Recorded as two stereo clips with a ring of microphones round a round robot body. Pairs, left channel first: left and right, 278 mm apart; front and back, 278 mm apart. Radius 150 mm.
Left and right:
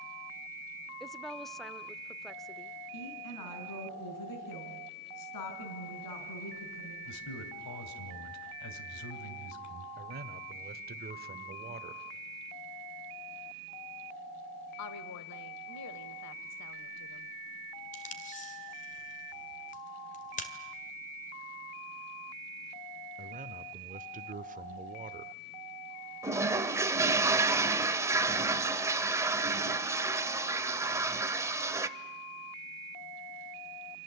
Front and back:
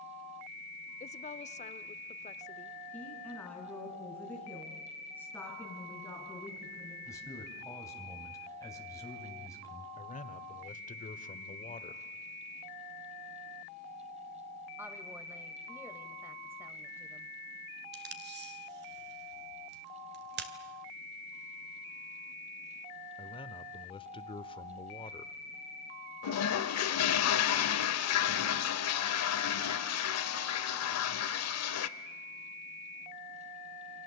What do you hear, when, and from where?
1.0 s a woman speaking: straight ahead, 0.8 m
2.9 s a woman speaking: 85° left, 4.5 m
7.0 s a man speaking: 80° left, 3 m
10.0 s a man speaking: 50° right, 1.5 m
14.8 s a woman speaking: 100° left, 1.5 m
17.9 s tape being pulled: 145° left, 1.9 m
23.2 s a man speaking: 55° right, 1.0 m
26.2 s a toilet flushing: 10° right, 1.2 m